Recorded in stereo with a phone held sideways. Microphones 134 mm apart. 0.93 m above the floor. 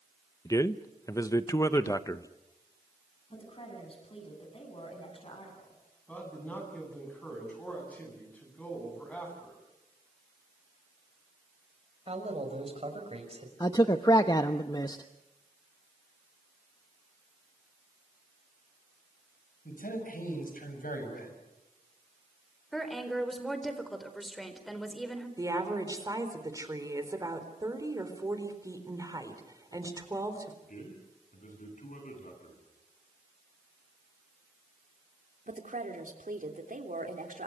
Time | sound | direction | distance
0.5 | a man speaking | 25° left (ahead or behind) | 0.9 m
3.3 | a woman speaking | 40° left (ahead or behind) | 9 m
6.1 | a man speaking | 10° left (ahead or behind) | 10 m
12.1 | a man speaking | 45° right (ahead or behind) | 5.5 m
13.6 | a man speaking | 25° left (ahead or behind) | 0.9 m
19.6 | a man speaking | 85° left | 7 m
22.7 | a woman speaking | centre (ahead or behind) | 4 m
25.4 | a woman speaking | 25° right (ahead or behind) | 4 m
30.6 | a man speaking | 60° left (ahead or behind) | 8 m
35.5 | a woman speaking | 70° right (ahead or behind) | 3 m